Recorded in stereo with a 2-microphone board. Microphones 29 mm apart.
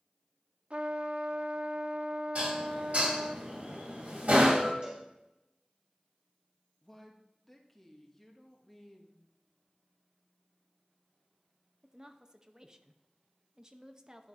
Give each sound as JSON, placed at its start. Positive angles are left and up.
{"t": 0.7, "sound": "a trumpet", "side_deg": -50, "distance_m": 0.6}
{"t": 2.4, "sound": "dishes clattering", "side_deg": -55, "distance_m": 2.5}
{"t": 4.8, "sound": "a cowbell", "side_deg": -30, "distance_m": 2.0}
{"t": 6.8, "sound": "a woman speaking", "side_deg": 10, "distance_m": 1.1}
{"t": 11.8, "sound": "a woman speaking", "side_deg": -25, "distance_m": 0.6}